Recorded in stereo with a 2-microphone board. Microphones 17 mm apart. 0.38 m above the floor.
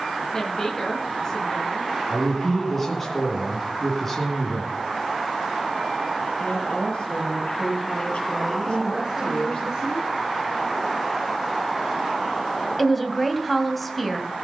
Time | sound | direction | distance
0.3 | a woman speaking | 30° left (ahead or behind) | 8 m
2.1 | a man speaking | 15° left (ahead or behind) | 8 m
6.4 | a woman speaking | 65° left (ahead or behind) | 8 m
8.7 | a woman speaking | 30° right (ahead or behind) | 3.5 m
12.8 | a woman speaking | 5° left (ahead or behind) | 2.5 m